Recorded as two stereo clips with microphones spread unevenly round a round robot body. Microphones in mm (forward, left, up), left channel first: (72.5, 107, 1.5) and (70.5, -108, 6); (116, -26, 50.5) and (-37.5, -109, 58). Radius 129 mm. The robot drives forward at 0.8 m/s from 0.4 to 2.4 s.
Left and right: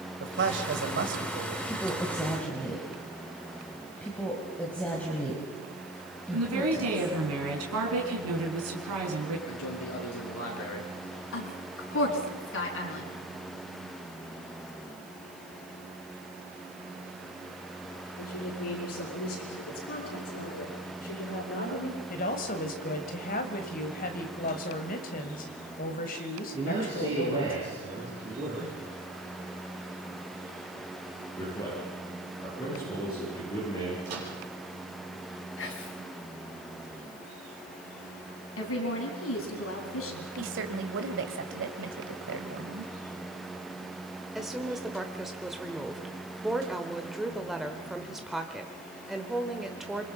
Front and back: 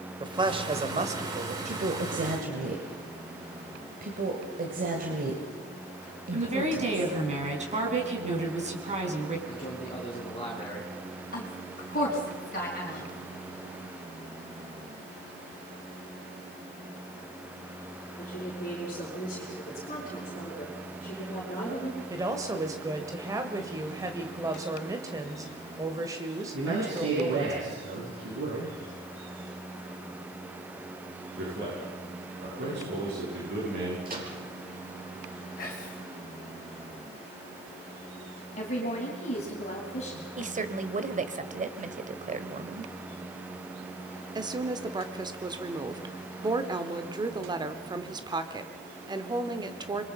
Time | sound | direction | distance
0.2 | a man speaking | 95° right | 2 m
1.6 | a woman speaking | 170° left | 1.6 m
6.3 | a woman speaking | 105° right | 4.5 m
9.5 | a man speaking | 95° left | 5 m
11.3 | a woman speaking | 70° left | 4.5 m
18.2 | a woman speaking | 90° left | 7 m
22.1 | a woman speaking | 135° left | 1.6 m
26.5 | a man speaking | 160° right | 6 m
31.4 | a man speaking | 165° left | 7.5 m
34.0 | a microwave | 115° right | 6 m
35.6 | whispering | 70° left | 4 m
38.6 | a woman speaking | 80° left | 4 m
40.4 | a woman speaking | 115° right | 1.9 m
44.4 | a woman speaking | straight behind | 1.2 m